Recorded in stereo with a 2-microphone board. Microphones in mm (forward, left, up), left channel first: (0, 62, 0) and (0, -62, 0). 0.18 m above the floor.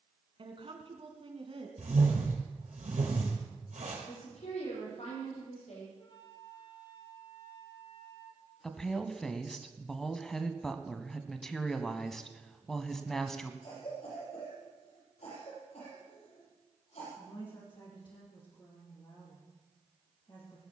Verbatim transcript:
and a comfortable thing it is. A superior refinement of your taste. A pale-faced, bald-headed butler had materialized while his master... The noise outside the tent was growing louder as the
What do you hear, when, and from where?
0.4 s a woman speaking: 45° right (ahead or behind), 2 m
1.8 s a whoosh: 70° right (ahead or behind), 4 m
4.1 s a woman speaking: 60° left (ahead or behind), 7.5 m
6.0 s a flute: 35° left (ahead or behind), 2 m
8.6 s a woman speaking: 5° left (ahead or behind), 1.0 m
13.6 s a cough: 65° left (ahead or behind), 5.5 m
17.2 s a woman speaking: 40° left (ahead or behind), 4 m